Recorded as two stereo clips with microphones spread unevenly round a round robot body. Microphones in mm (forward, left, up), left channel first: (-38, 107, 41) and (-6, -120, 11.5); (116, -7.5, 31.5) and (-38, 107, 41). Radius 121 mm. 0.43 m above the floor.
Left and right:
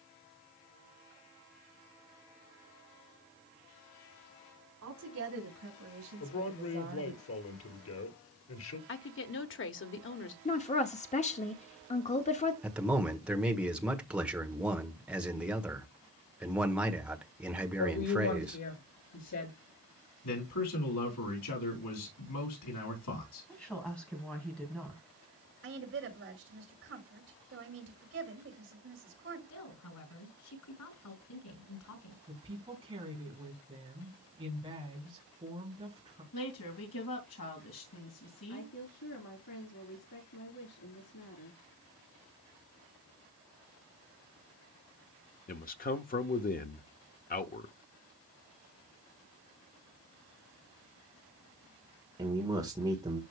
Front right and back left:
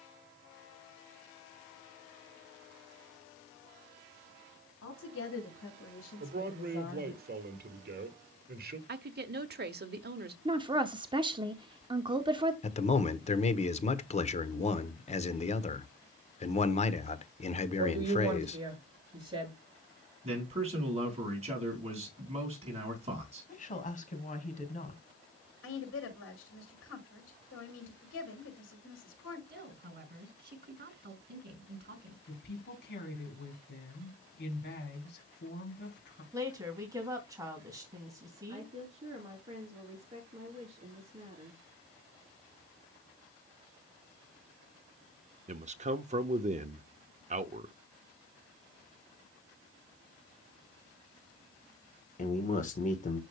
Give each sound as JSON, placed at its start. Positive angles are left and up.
{"t": 4.8, "sound": "a woman speaking", "azimuth_deg": -60, "distance_m": 4.5}
{"t": 6.2, "sound": "a man speaking", "azimuth_deg": 115, "distance_m": 1.7}
{"t": 8.9, "sound": "a woman speaking", "azimuth_deg": 125, "distance_m": 1.2}
{"t": 10.4, "sound": "a woman speaking", "azimuth_deg": 115, "distance_m": 0.9}
{"t": 12.6, "sound": "a man speaking", "azimuth_deg": -5, "distance_m": 1.2}
{"t": 17.8, "sound": "a woman speaking", "azimuth_deg": 80, "distance_m": 7.0}
{"t": 20.2, "sound": "a man speaking", "azimuth_deg": 90, "distance_m": 4.5}
{"t": 23.5, "sound": "a woman speaking", "azimuth_deg": 10, "distance_m": 3.0}
{"t": 25.6, "sound": "a woman speaking", "azimuth_deg": -40, "distance_m": 5.5}
{"t": 29.5, "sound": "a woman speaking", "azimuth_deg": 110, "distance_m": 6.0}
{"t": 32.3, "sound": "a woman speaking", "azimuth_deg": -10, "distance_m": 4.0}
{"t": 36.3, "sound": "a woman speaking", "azimuth_deg": 70, "distance_m": 3.5}
{"t": 38.5, "sound": "a woman speaking", "azimuth_deg": 80, "distance_m": 6.0}
{"t": 45.5, "sound": "a man speaking", "azimuth_deg": 125, "distance_m": 0.8}
{"t": 52.2, "sound": "a man speaking", "azimuth_deg": -20, "distance_m": 1.5}